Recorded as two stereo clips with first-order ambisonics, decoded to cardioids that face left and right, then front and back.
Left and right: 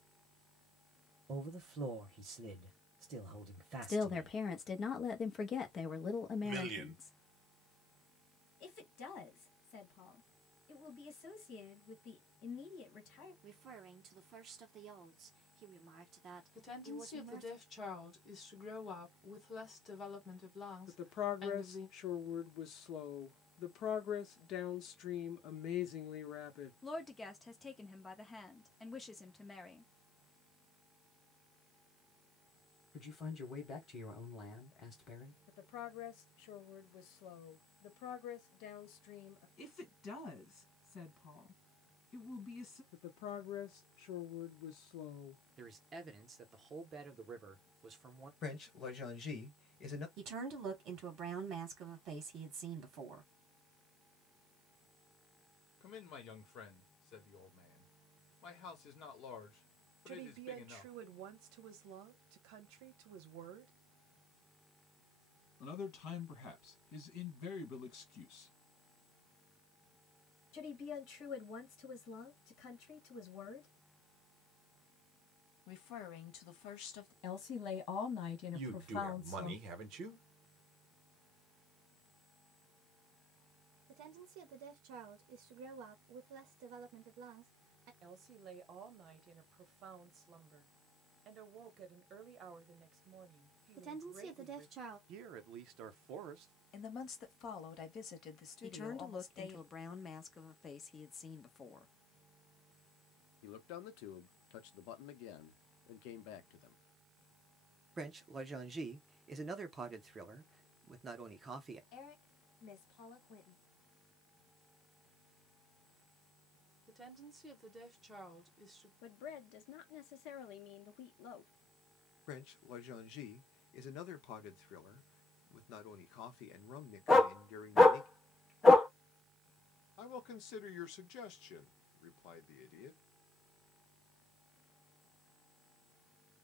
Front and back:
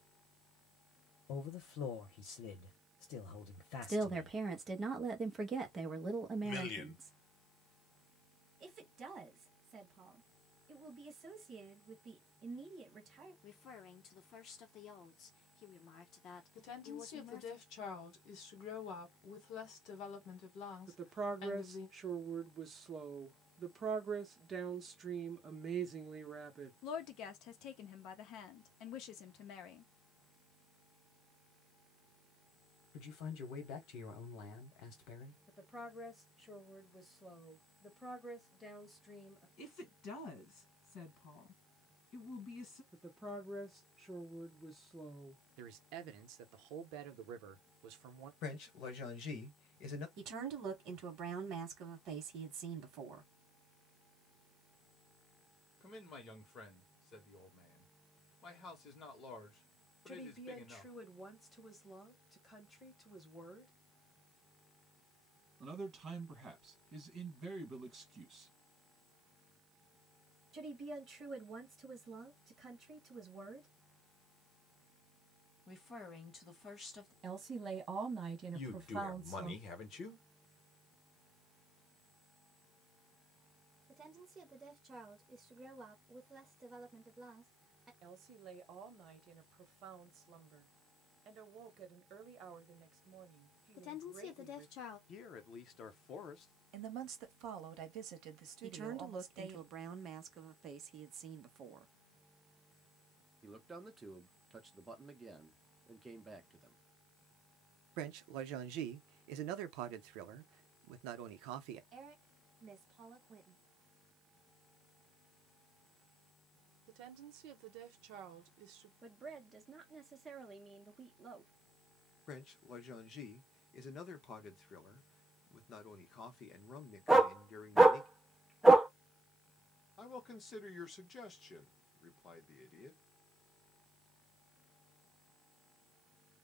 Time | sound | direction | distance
1.3 | a man speaking | 30° right | 0.7 m
3.8 | a woman speaking | 120° left | 0.6 m
6.4 | a man speaking | 35° right | 0.8 m
8.6 | a woman speaking | 120° left | 1.1 m
13.4 | a woman speaking | 40° right | 0.6 m
16.6 | a woman speaking | 25° left | 1.0 m
20.9 | a woman speaking | 120° left | 0.7 m
26.8 | a woman speaking | 15° left | 0.6 m
32.9 | a man speaking | 25° left | 1.0 m
35.5 | a woman speaking | 90° left | 0.9 m
39.6 | a woman speaking | 35° left | 1.2 m
42.9 | a woman speaking | 95° left | 0.6 m
45.6 | a man speaking | 155° right | 0.6 m
48.4 | a man speaking | 35° left | 1.0 m
50.2 | a woman speaking | 140° right | 0.8 m
55.8 | a man speaking | 55° left | 0.9 m
60.1 | a woman speaking | 75° right | 0.7 m
65.6 | a man speaking | 120° left | 1.2 m
70.5 | a woman speaking | 120° left | 1.1 m
75.7 | a woman speaking | 65° left | 0.9 m
77.2 | a woman speaking | 120° left | 1.2 m
78.5 | a man speaking | 50° right | 0.7 m
83.9 | a woman speaking | 105° right | 0.6 m
88.0 | a woman speaking | 140° right | 0.8 m
93.8 | a woman speaking | 25° right | 0.6 m
95.1 | a man speaking | 50° right | 0.5 m
96.7 | a woman speaking | 140° left | 0.8 m
98.6 | a woman speaking | 145° left | 0.5 m
103.4 | a man speaking | 100° left | 0.6 m
108.0 | a man speaking | 160° right | 0.5 m
111.9 | a woman speaking | 120° left | 1.1 m
116.9 | a woman speaking | 170° right | 0.8 m
119.0 | a woman speaking | 105° left | 0.6 m
122.3 | a man speaking | 60° left | 0.7 m
127.1 | a dog barking | 95° left | 0.6 m
130.0 | a man speaking | 65° left | 0.7 m